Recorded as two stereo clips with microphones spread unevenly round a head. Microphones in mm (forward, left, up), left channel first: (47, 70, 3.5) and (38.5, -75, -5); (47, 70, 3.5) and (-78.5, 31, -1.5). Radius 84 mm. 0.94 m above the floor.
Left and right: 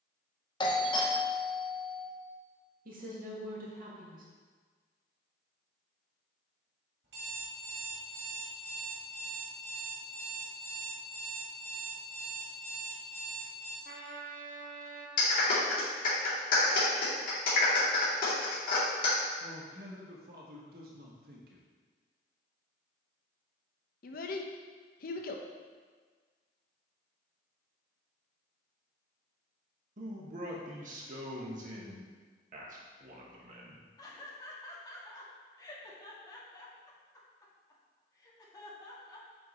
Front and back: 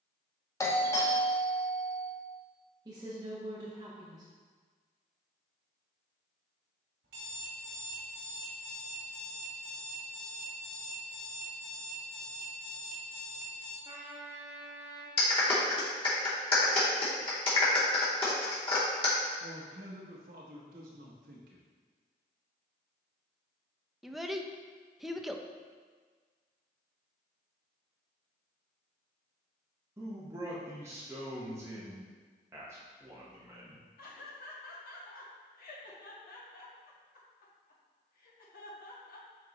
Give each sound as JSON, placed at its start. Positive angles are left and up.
{"t": 0.6, "sound": "a doorbell", "azimuth_deg": 60, "distance_m": 1.1}
{"t": 2.9, "sound": "a woman speaking", "azimuth_deg": -100, "distance_m": 1.4}
{"t": 7.0, "sound": "an alarm clock", "azimuth_deg": -130, "distance_m": 2.0}
{"t": 13.8, "sound": "a trumpet", "azimuth_deg": -95, "distance_m": 0.8}
{"t": 15.2, "sound": "a clap", "azimuth_deg": 65, "distance_m": 2.5}
{"t": 19.4, "sound": "a man speaking", "azimuth_deg": -130, "distance_m": 1.0}
{"t": 24.0, "sound": "a child speaking", "azimuth_deg": 110, "distance_m": 0.6}
{"t": 30.0, "sound": "a man speaking", "azimuth_deg": -95, "distance_m": 1.2}
{"t": 34.0, "sound": "laughter", "azimuth_deg": 20, "distance_m": 1.6}